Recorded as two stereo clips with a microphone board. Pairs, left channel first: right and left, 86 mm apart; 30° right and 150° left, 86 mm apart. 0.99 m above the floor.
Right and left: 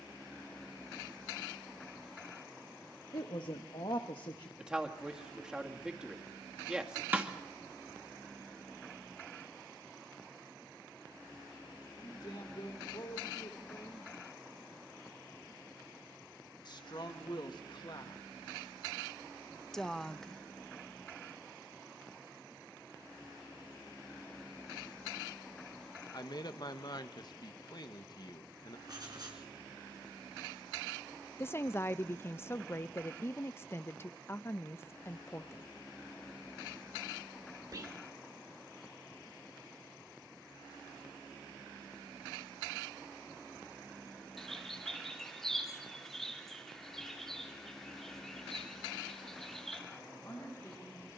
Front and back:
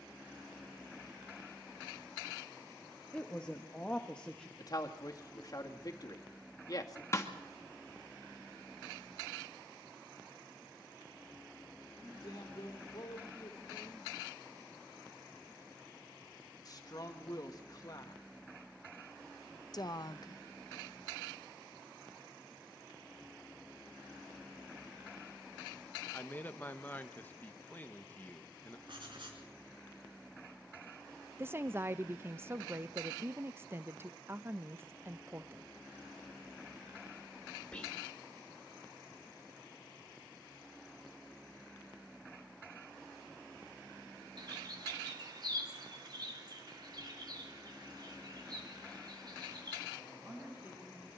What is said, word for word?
It was an awful situation. Metallic voices were shouting victory. Yes. Strong wills clap. Dog. I made up my mind to speak plainly to you, and this anxiety became so great that it even extended to Aramis and Porthos.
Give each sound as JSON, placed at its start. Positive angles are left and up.
{"t": 3.1, "sound": "a woman speaking", "azimuth_deg": -110, "distance_m": 1.2}
{"t": 4.6, "sound": "a man speaking", "azimuth_deg": 10, "distance_m": 1.9}
{"t": 7.1, "sound": "a snare drum", "azimuth_deg": 25, "distance_m": 1.8}
{"t": 12.0, "sound": "a man speaking", "azimuth_deg": -65, "distance_m": 3.5}
{"t": 16.6, "sound": "a woman speaking", "azimuth_deg": -70, "distance_m": 1.4}
{"t": 19.7, "sound": "a woman speaking", "azimuth_deg": -5, "distance_m": 0.8}
{"t": 26.1, "sound": "a man speaking", "azimuth_deg": -95, "distance_m": 1.0}
{"t": 28.9, "sound": "writing", "azimuth_deg": 130, "distance_m": 4.5}
{"t": 31.4, "sound": "a woman speaking", "azimuth_deg": -150, "distance_m": 0.5}
{"t": 37.7, "sound": "whispering", "azimuth_deg": 50, "distance_m": 2.5}
{"t": 44.4, "sound": "a bird", "azimuth_deg": -175, "distance_m": 2.5}
{"t": 49.9, "sound": "a man speaking", "azimuth_deg": -145, "distance_m": 6.0}